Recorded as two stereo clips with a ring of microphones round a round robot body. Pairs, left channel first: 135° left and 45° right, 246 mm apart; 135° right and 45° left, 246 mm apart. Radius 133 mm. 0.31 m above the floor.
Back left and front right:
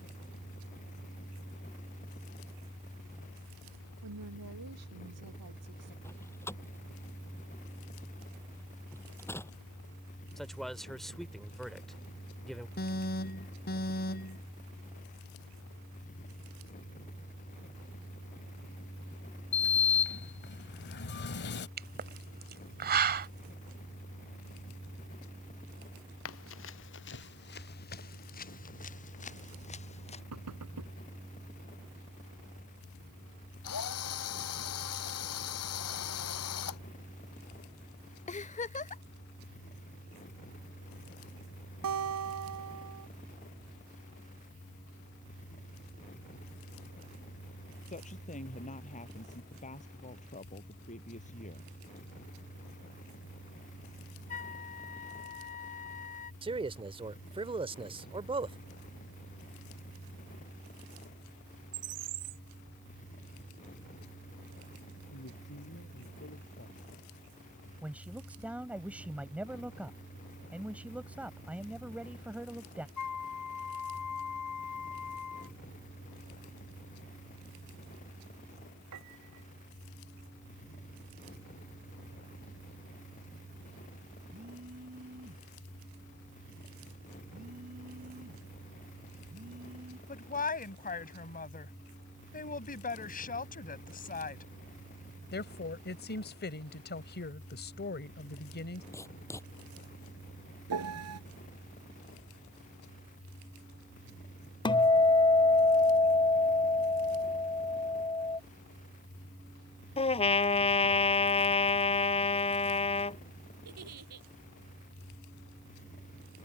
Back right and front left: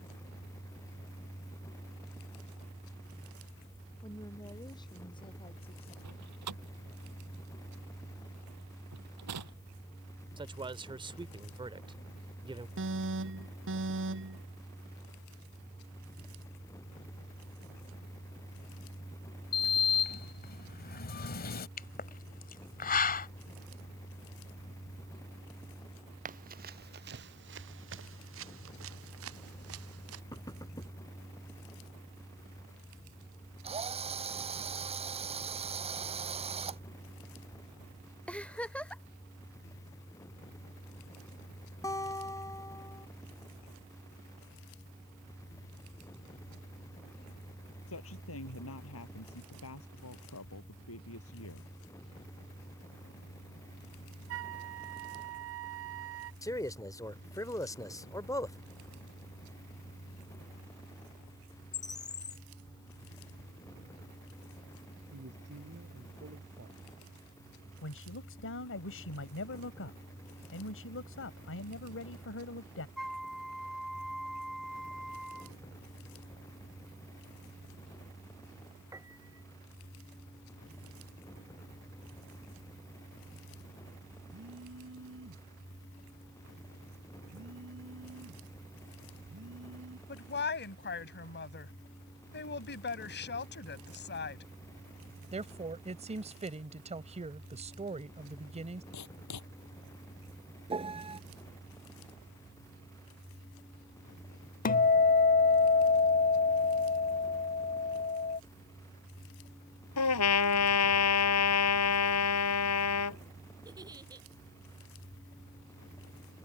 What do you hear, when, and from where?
4.0 s a woman speaking: 60° right; by 5.9 s 70° right
6.0 s a door slam: 55° left
10.4 s a man speaking: 50° left
12.8 s an alarm: 85° left
19.5 s a sliding door: 175° left
21.8 s a pop: 90° right
26.2 s running footsteps: 100° left; by 30.2 s 70° left
30.3 s knocking: 60° right
33.6 s a drill: 110° left
38.3 s a giggle: 145° left
41.8 s a guitar: 60° right
47.9 s a woman speaking: 165° right
54.3 s a flute: 75° left
56.4 s a man speaking: 80° right
61.7 s a bird: 60° right
65.1 s a man speaking: 90° left
67.8 s a man speaking: 130° right
73.0 s a flute: 135° left
78.9 s a piano: 35° right
84.3 s a phone buzzing: 10° left
90.1 s a woman speaking: 175° right
95.3 s a woman speaking: 100° left
98.9 s writing: 145° right
100.7 s a piano: 20° right
104.7 s a guitar: 165° right
110.0 s a trumpet: 160° right
113.7 s a giggle: 30° right